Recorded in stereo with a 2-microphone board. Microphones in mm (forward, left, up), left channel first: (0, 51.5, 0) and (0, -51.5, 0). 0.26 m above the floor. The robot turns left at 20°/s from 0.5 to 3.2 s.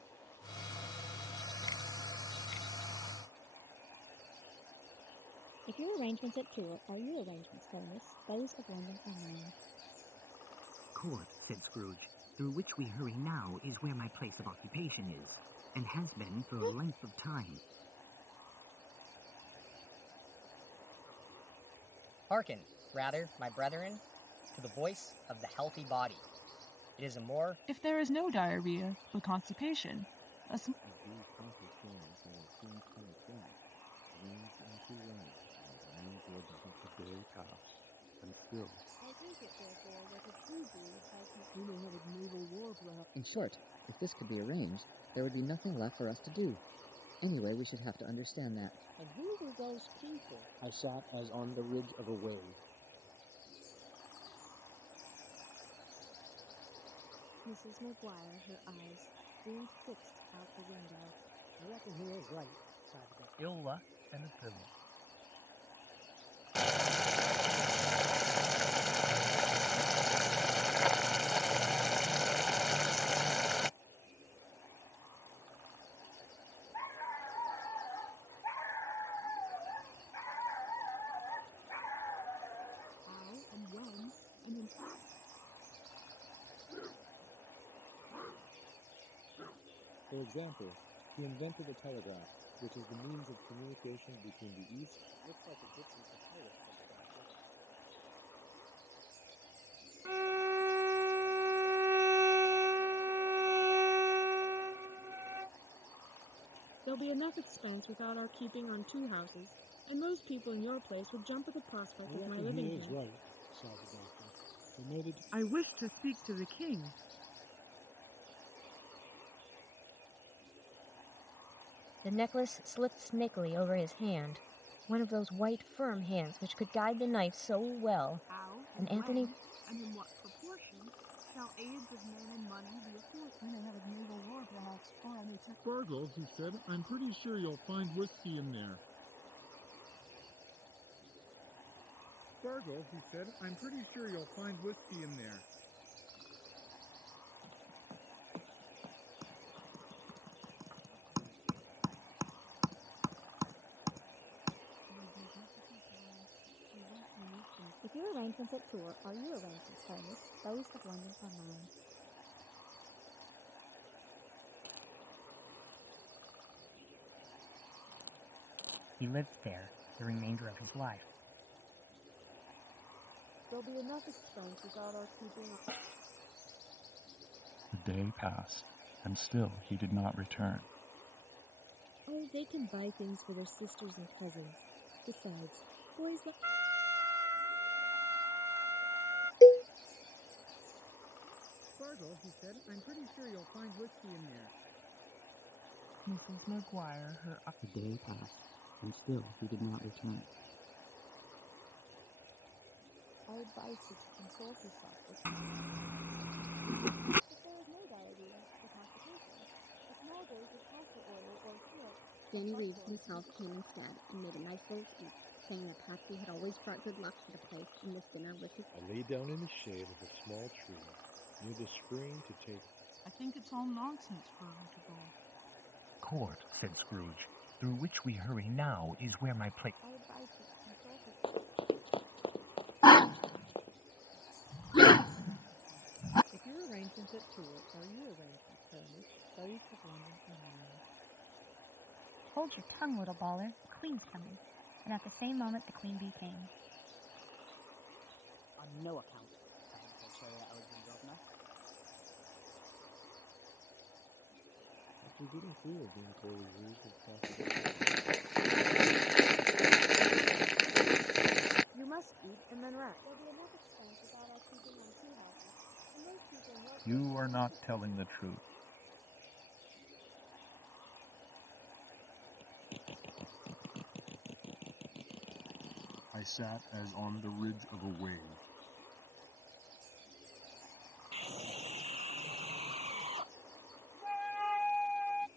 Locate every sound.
5.7 s a woman speaking: 75° left (ahead or behind)
10.9 s a man speaking: 20° right (ahead or behind)
16.6 s a gasp: 50° left (ahead or behind)
22.3 s a man speaking: 5° left (ahead or behind)
27.7 s a woman speaking: 5° left (ahead or behind)
30.8 s a man speaking: 45° right (ahead or behind)
36.8 s a man speaking: 10° right (ahead or behind)
39.0 s a woman speaking: 80° right
41.5 s a woman speaking: 15° left (ahead or behind)
43.1 s a man speaking: 45° left (ahead or behind)
49.0 s a woman speaking: 80° right
50.6 s a man speaking: 45° right (ahead or behind)
57.5 s a woman speaking: 30° right (ahead or behind)
61.6 s a man speaking: 5° left (ahead or behind)
63.4 s a man speaking: 15° right (ahead or behind)
66.5 s boiling: 10° left (ahead or behind)
76.7 s a dog barking: 30° left (ahead or behind)
83.1 s a woman speaking: 60° left (ahead or behind)
84.8 s a whoosh: 15° left (ahead or behind)
90.1 s a man speaking: 75° left (ahead or behind)
95.2 s a man speaking: 60° right (ahead or behind)
100.0 s a violin: 30° right (ahead or behind)
106.9 s a woman speaking: 70° left (ahead or behind)
112.1 s a man speaking: 75° left (ahead or behind)
115.3 s a woman speaking: 15° right (ahead or behind)
122.0 s a woman speaking: 10° left (ahead or behind)
128.3 s a woman speaking: 20° right (ahead or behind)
133.4 s a woman speaking: 40° left (ahead or behind)
135.7 s a man speaking: 60° right (ahead or behind)
142.4 s a man speaking: 20° left (ahead or behind)
147.4 s footsteps: 70° right (ahead or behind); by 149.0 s 80° right
149.2 s typing on a keyboard: 35° right (ahead or behind)
154.9 s a woman speaking: 70° right (ahead or behind)
157.8 s a woman speaking: 25° right (ahead or behind)
164.7 s a hiss: 15° right (ahead or behind)
169.0 s a man speaking: 20° right (ahead or behind)
173.5 s a woman speaking: 50° right (ahead or behind)
175.7 s a snare drum: 15° right (ahead or behind)
177.7 s a man speaking: 10° right (ahead or behind)
182.1 s a woman speaking: 70° right (ahead or behind)
186.4 s a trumpet: 35° right (ahead or behind)
189.4 s a cowbell: 45° left (ahead or behind)
191.8 s a man speaking: 5° left (ahead or behind)
196.1 s a woman speaking: 15° left (ahead or behind)
197.6 s a man speaking: 65° left (ahead or behind)
203.3 s a woman speaking: 30° left (ahead or behind)
205.2 s a zipper: 20° right (ahead or behind)
207.3 s a woman speaking: 60° right (ahead or behind)
212.3 s a woman speaking: 45° left (ahead or behind)
218.7 s a man speaking: 10° left (ahead or behind)
223.1 s a woman speaking: centre (ahead or behind)
226.0 s a man speaking: 15° right (ahead or behind)
229.8 s a woman speaking: 10° right (ahead or behind)
231.2 s running footsteps: 60° left (ahead or behind); by 233.8 s 65° left (ahead or behind)
232.8 s a whoosh: 50° left (ahead or behind)
236.3 s a woman speaking: 15° left (ahead or behind)
242.4 s a woman speaking: 15° right (ahead or behind)
248.6 s a man speaking: 50° left (ahead or behind)
255.0 s a man speaking: 65° left (ahead or behind)
257.2 s a rattle: 10° left (ahead or behind)
261.7 s a woman speaking: 25° right (ahead or behind)
263.1 s a woman speaking: 85° right
266.9 s a man speaking: 25° left (ahead or behind)
272.4 s a zipper: 70° left (ahead or behind)
276.1 s a man speaking: 45° left (ahead or behind)
281.1 s a scream: 85° right
284.0 s a flute: 5° left (ahead or behind)